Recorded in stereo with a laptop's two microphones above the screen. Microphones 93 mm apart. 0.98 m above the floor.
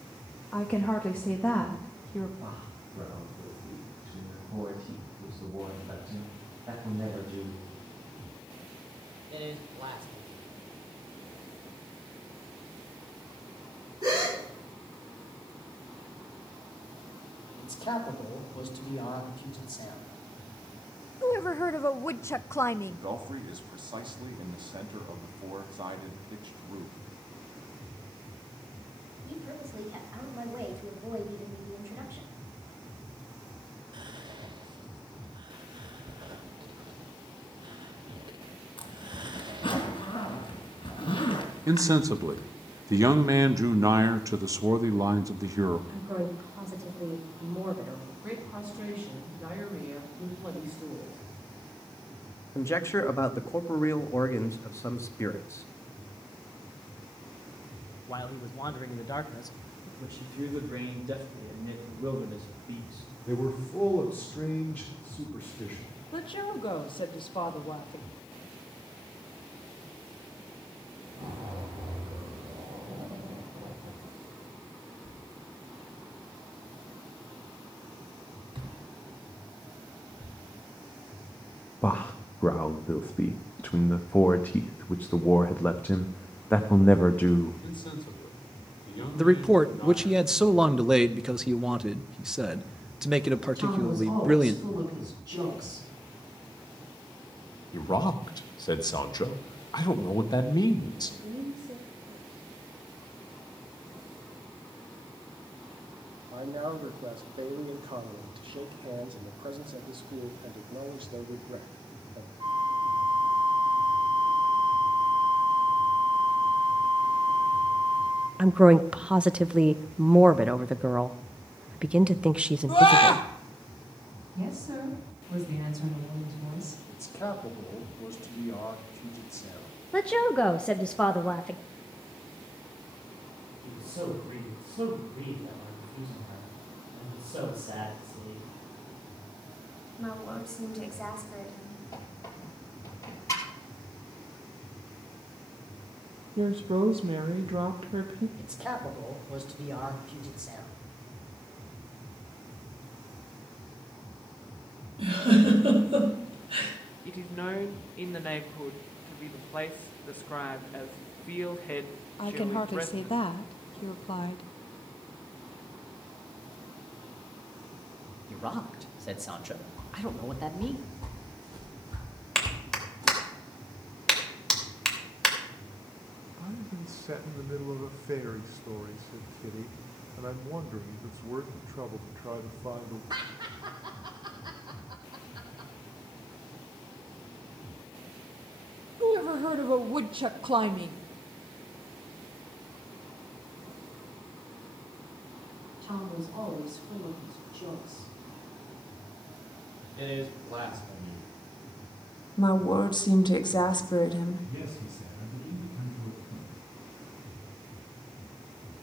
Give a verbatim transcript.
I can hardly say that, he replied. Authority was the war infecting. That will never do. It is blasphemy. Its capital was to be on Puget Sound. Who ever heard of a woodchuck climbing? The belfry is precisely in the center of the four-sided pitched roof. You purposely kept out of my way to avoid even the introduction. Insensibly, the young man drew nigher to the swarthy lines of the hero. I'm growing positively morbid. Great prostration, diarrhea, and bloody stools. Conjecture about the corporeal organs of some spirits. While he was wandering in the darkness, which he threw the brain deftly amid the wilderness of beasts. They were full of strange superstition. Let Gerald go, said his father, laughing. Bah, growled Bilsby between the four teeth which the war had left him. That will never do. The report, which he had so long delayed because he wanted, he said, to make it a particularly brilliant... full of his jokes. You're robbed, said Sancho. I don't know what that means. I now request Bailey and Connolly to shake hands in the presence of the school and acknowledge their regret. I'm growing positively morbid over the girl. I begin to think she's invisible. Ah! Yes, sir, was the answer in the woman's voice. Its capital was to be on Puget Sound. Let Joe go, said his father, laughing. He was so grieved, so grieved that we're refusing her. And it was so sad to see. My words seemed to exasperate him. There's Rosemary dropped her pin. Its capital was to be on Puget Sound. It is known in the neighborhood to be the place described as Field Head. I can hardly Breton. say that, he replied. You're rocked, said Sancho. I don't know what that means. I've been set in the middle of a fairy story, said Kitty, and I'm wondering if it's worth the trouble to try to find a... Who ever heard of a woodchuck climbing? Tom was always full of his jokes. It is blasphemy. My words seemed to exasperate him. Yes, he said.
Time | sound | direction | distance
0.5 | a woman speaking | 15° left (ahead or behind) | 1.5 m
2.4 | a man speaking | 35° right (ahead or behind) | 7 m
9.3 | a man speaking | 65° right (ahead or behind) | 3 m
14.0 | a gasp | 45° right (ahead or behind) | 9 m
17.6 | a man speaking | 45° left (ahead or behind) | 3 m
21.2 | a woman speaking | 30° left (ahead or behind) | 0.5 m
22.9 | a man speaking | 55° right (ahead or behind) | 1.8 m
29.2 | a woman speaking | 30° right (ahead or behind) | 5.5 m
33.9 | whispering | 55° right (ahead or behind) | 1.1 m
38.8 | a zipper | 60° left (ahead or behind) | 3.5 m
41.7 | a man speaking | 35° right (ahead or behind) | 1.0 m
45.9 | a woman speaking | 30° right (ahead or behind) | 2.0 m
48.2 | a woman speaking | 15° right (ahead or behind) | 2 m
52.5 | a man speaking | 30° left (ahead or behind) | 1.1 m
58.1 | a man speaking | 40° left (ahead or behind) | 1.0 m
60.0 | a man speaking | 50° right (ahead or behind) | 1.9 m
63.3 | a man speaking | 15° left (ahead or behind) | 3 m
66.1 | a woman speaking | 60° left (ahead or behind) | 1.1 m
71.1 | a zipper | 55° right (ahead or behind) | 9 m
75.0 | a thud | 60° right (ahead or behind) | 2.5 m
81.8 | a man speaking | 20° left (ahead or behind) | 0.8 m
87.6 | a man speaking | 55° left (ahead or behind) | 3 m
89.2 | a man speaking | 5° right (ahead or behind) | 0.7 m
93.5 | a woman speaking | 45° right (ahead or behind) | 7.5 m
97.7 | a man speaking | 45° left (ahead or behind) | 1.3 m
101.1 | a woman speaking | 60° right (ahead or behind) | 1.9 m
106.3 | a man speaking | 65° right (ahead or behind) | 1.7 m
112.4 | a flute | 55° right (ahead or behind) | 1.3 m
118.4 | a woman speaking | 10° right (ahead or behind) | 0.7 m
122.7 | a scream | 65° left (ahead or behind) | 1.4 m
124.3 | a woman speaking | 40° right (ahead or behind) | 6 m
126.9 | a man speaking | 30° left (ahead or behind) | 1.4 m
129.9 | a woman speaking | 10° left (ahead or behind) | 0.6 m
133.6 | a man speaking | 70° right (ahead or behind) | 5 m
140.0 | a woman speaking | 5° left (ahead or behind) | 2 m
141.9 | a squeak | 35° left (ahead or behind) | 3 m
146.4 | a woman speaking | 75° right (ahead or behind) | 0.9 m
148.4 | a man speaking | 10° right (ahead or behind) | 4 m
155.0 | a giggle | 80° right | 4 m
157.1 | a woman speaking | 20° left (ahead or behind) | 1.3 m
162.2 | a woman speaking | 75° left (ahead or behind) | 0.7 m
168.3 | a man speaking | 5° right (ahead or behind) | 1.9 m
169.8 | a whoosh | 45° right (ahead or behind) | 3 m
172.3 | a clap | 5° left (ahead or behind) | 3 m
176.4 | a man speaking | 35° right (ahead or behind) | 1.2 m
183.1 | laughter | 50° right (ahead or behind) | 1.1 m
189.0 | a woman speaking | 65° right (ahead or behind) | 1.0 m
195.8 | a woman speaking | 50° right (ahead or behind) | 7.5 m
199.9 | a man speaking | 45° right (ahead or behind) | 10 m
202.4 | a woman speaking | 50° left (ahead or behind) | 1.1 m
204.5 | a man speaking | 35° right (ahead or behind) | 10 m